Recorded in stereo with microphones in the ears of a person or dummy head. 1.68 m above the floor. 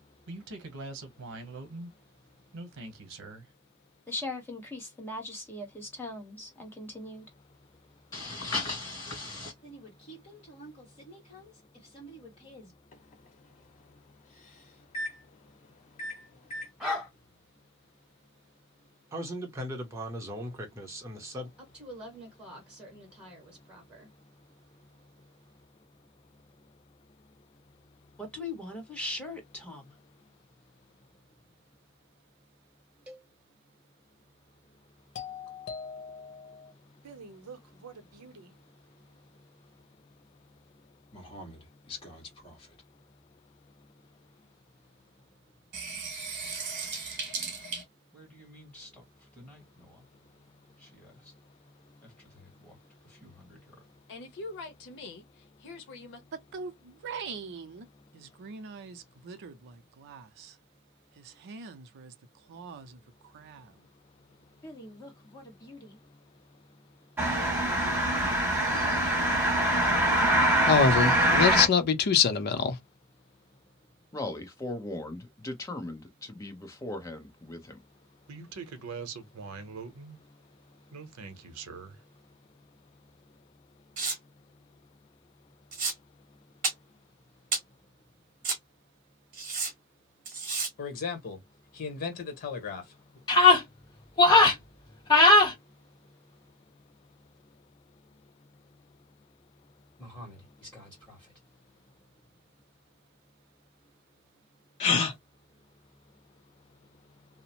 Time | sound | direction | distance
0.3 | a man speaking | 80° right | 1.0 m
4.1 | a woman speaking | 10° left (ahead or behind) | 0.9 m
8.1 | breathing | 20° left (ahead or behind) | 2 m
9.6 | a woman speaking | 30° left (ahead or behind) | 1.3 m
12.9 | a microwave | 40° left (ahead or behind) | 0.7 m
16.8 | a dog barking | 5° right (ahead or behind) | 1.8 m
19.1 | a man speaking | 20° right (ahead or behind) | 0.8 m
21.6 | a woman speaking | 5° right (ahead or behind) | 1.2 m
28.2 | a woman speaking | 5° left (ahead or behind) | 1.2 m
33.1 | a cowbell | 5° right (ahead or behind) | 0.6 m
35.1 | a doorbell | 65° left (ahead or behind) | 0.9 m
37.0 | a woman speaking | 80° right | 0.8 m
41.1 | a man speaking | 30° left (ahead or behind) | 1.4 m
45.7 | a running tap | 50° right (ahead or behind) | 1.2 m
48.1 | a man speaking | 5° left (ahead or behind) | 1.8 m
54.1 | a woman speaking | 65° left (ahead or behind) | 0.8 m
56.3 | a woman speaking | 55° right (ahead or behind) | 0.6 m
58.1 | a woman speaking | 60° right (ahead or behind) | 0.5 m
64.6 | a woman speaking | 20° left (ahead or behind) | 1.2 m
67.2 | a bird | 10° right (ahead or behind) | 0.9 m
70.7 | a man speaking | 55° left (ahead or behind) | 0.7 m
74.1 | a man speaking | 20° left (ahead or behind) | 0.8 m
78.3 | a man speaking | 75° right (ahead or behind) | 0.8 m
84.0 | tearing paper | 35° right (ahead or behind) | 1.3 m
90.8 | a man speaking | 50° left (ahead or behind) | 1.0 m
93.3 | a scream | 25° left (ahead or behind) | 1.5 m
100.0 | a man speaking | 5° left (ahead or behind) | 1.6 m
104.8 | a gasp | 35° left (ahead or behind) | 0.7 m